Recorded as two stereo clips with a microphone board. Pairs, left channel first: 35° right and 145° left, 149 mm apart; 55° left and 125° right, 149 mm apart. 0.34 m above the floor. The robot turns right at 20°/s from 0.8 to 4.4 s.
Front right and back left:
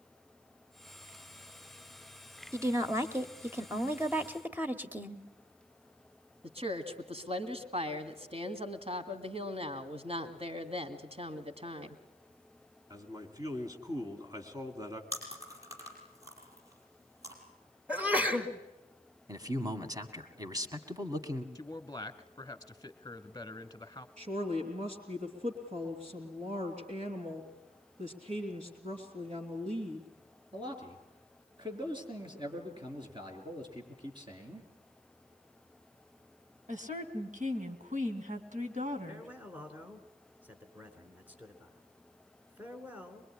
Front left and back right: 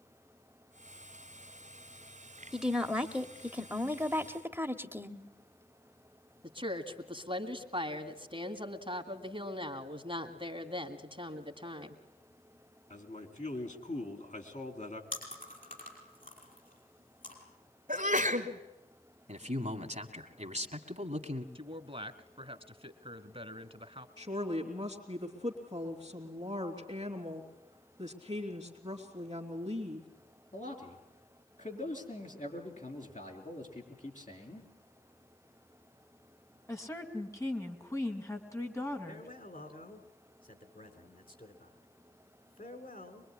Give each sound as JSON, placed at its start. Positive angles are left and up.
{"t": 2.5, "sound": "a woman speaking", "azimuth_deg": 160, "distance_m": 1.1}
{"t": 6.4, "sound": "a woman speaking", "azimuth_deg": -170, "distance_m": 2.0}
{"t": 12.9, "sound": "a man speaking", "azimuth_deg": 80, "distance_m": 2.5}
{"t": 15.1, "sound": "chewing", "azimuth_deg": 75, "distance_m": 5.5}
{"t": 17.9, "sound": "a sneeze", "azimuth_deg": -135, "distance_m": 2.0}
{"t": 19.3, "sound": "a man speaking", "azimuth_deg": -150, "distance_m": 1.9}
{"t": 21.6, "sound": "a man speaking", "azimuth_deg": -90, "distance_m": 1.3}
{"t": 24.2, "sound": "a woman speaking", "azimuth_deg": 175, "distance_m": 3.0}
{"t": 30.5, "sound": "a man speaking", "azimuth_deg": 85, "distance_m": 4.5}
{"t": 36.7, "sound": "a woman speaking", "azimuth_deg": 125, "distance_m": 2.5}
{"t": 39.1, "sound": "a man speaking", "azimuth_deg": 65, "distance_m": 3.0}